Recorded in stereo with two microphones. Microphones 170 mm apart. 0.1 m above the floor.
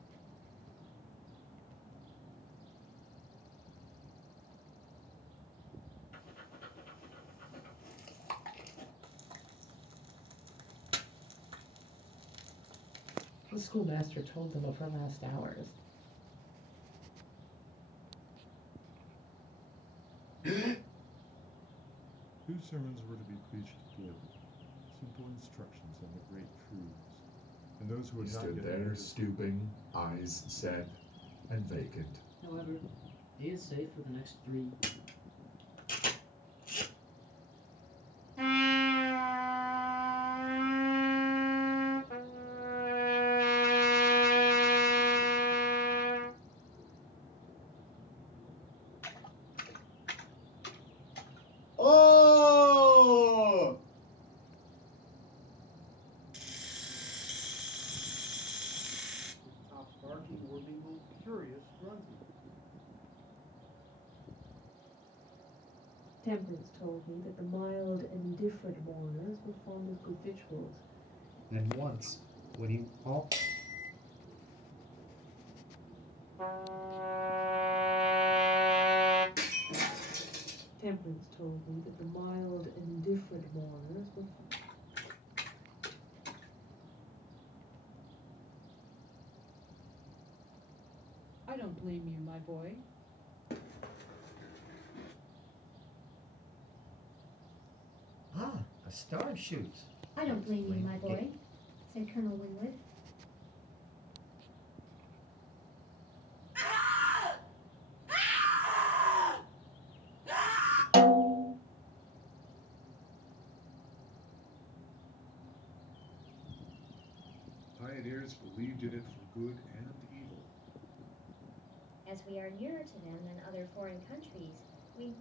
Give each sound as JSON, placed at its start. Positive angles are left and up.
{"t": 6.1, "sound": "breathing", "side_deg": 60, "distance_m": 1.0}
{"t": 9.0, "sound": "frying", "side_deg": -30, "distance_m": 0.6}
{"t": 13.5, "sound": "a woman speaking", "side_deg": 35, "distance_m": 1.4}
{"t": 20.4, "sound": "a gasp", "side_deg": 80, "distance_m": 3.0}
{"t": 22.5, "sound": "a man speaking", "side_deg": 0, "distance_m": 1.2}
{"t": 28.2, "sound": "a man speaking", "side_deg": 65, "distance_m": 2.5}
{"t": 32.4, "sound": "a man speaking", "side_deg": 45, "distance_m": 2.0}
{"t": 34.8, "sound": "a camera shutter", "side_deg": 55, "distance_m": 1.6}
{"t": 38.4, "sound": "a trumpet", "side_deg": -10, "distance_m": 2.0}
{"t": 42.1, "sound": "a trumpet", "side_deg": 60, "distance_m": 2.0}
{"t": 49.0, "sound": "footsteps", "side_deg": 10, "distance_m": 0.8}
{"t": 51.8, "sound": "a shout", "side_deg": 55, "distance_m": 2.5}
{"t": 56.3, "sound": "keys jangling", "side_deg": -5, "distance_m": 0.7}
{"t": 59.4, "sound": "a man speaking", "side_deg": -15, "distance_m": 1.6}
{"t": 66.2, "sound": "a woman speaking", "side_deg": 50, "distance_m": 2.5}
{"t": 71.5, "sound": "a man speaking", "side_deg": -45, "distance_m": 1.5}
{"t": 73.3, "sound": "a bell", "side_deg": -20, "distance_m": 1.1}
{"t": 76.4, "sound": "a trumpet", "side_deg": -5, "distance_m": 1.0}
{"t": 79.4, "sound": "breaking glass", "side_deg": 60, "distance_m": 2.5}
{"t": 80.8, "sound": "a woman speaking", "side_deg": 60, "distance_m": 2.5}
{"t": 84.5, "sound": "footsteps", "side_deg": 80, "distance_m": 0.9}
{"t": 91.5, "sound": "a woman speaking", "side_deg": -10, "distance_m": 1.7}
{"t": 93.5, "sound": "running footsteps", "side_deg": 70, "distance_m": 1.8}
{"t": 98.3, "sound": "a man speaking", "side_deg": -50, "distance_m": 1.8}
{"t": 100.2, "sound": "a woman speaking", "side_deg": 40, "distance_m": 2.0}
{"t": 106.5, "sound": "a scream", "side_deg": -10, "distance_m": 1.5}
{"t": 110.9, "sound": "a snare drum", "side_deg": -65, "distance_m": 0.7}
{"t": 117.8, "sound": "a man speaking", "side_deg": 5, "distance_m": 1.2}
{"t": 122.0, "sound": "a woman speaking", "side_deg": 40, "distance_m": 1.8}